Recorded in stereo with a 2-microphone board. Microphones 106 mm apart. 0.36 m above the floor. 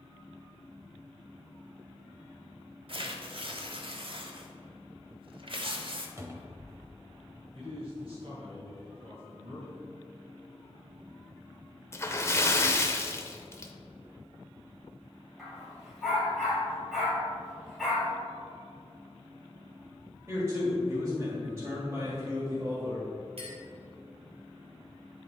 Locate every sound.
2.9 s tearing paper: 55° right (ahead or behind), 0.8 m
6.2 s a cupboard door: 25° right (ahead or behind), 0.7 m
7.5 s a man speaking: 65° right (ahead or behind), 1.8 m
11.9 s a splash: 25° left (ahead or behind), 0.6 m
15.4 s a dog barking: centre (ahead or behind), 2.5 m
20.3 s a man speaking: 20° right (ahead or behind), 1.9 m
23.4 s a clink: 65° right (ahead or behind), 2.0 m